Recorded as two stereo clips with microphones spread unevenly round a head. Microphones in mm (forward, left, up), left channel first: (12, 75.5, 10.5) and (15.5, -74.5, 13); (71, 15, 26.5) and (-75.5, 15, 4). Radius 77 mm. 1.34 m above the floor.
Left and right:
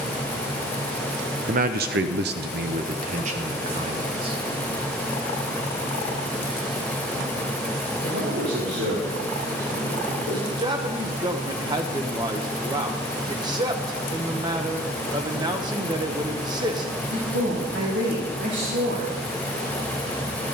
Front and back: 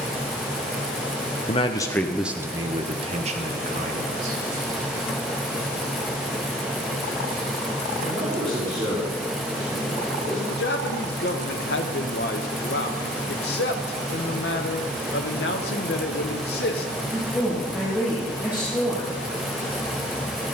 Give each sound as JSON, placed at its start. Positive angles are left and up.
{"t": 1.5, "sound": "a man speaking", "azimuth_deg": -55, "distance_m": 0.7}
{"t": 8.0, "sound": "a man speaking", "azimuth_deg": -110, "distance_m": 3.5}
{"t": 10.5, "sound": "a man speaking", "azimuth_deg": -25, "distance_m": 0.9}
{"t": 17.1, "sound": "a man speaking", "azimuth_deg": -100, "distance_m": 6.5}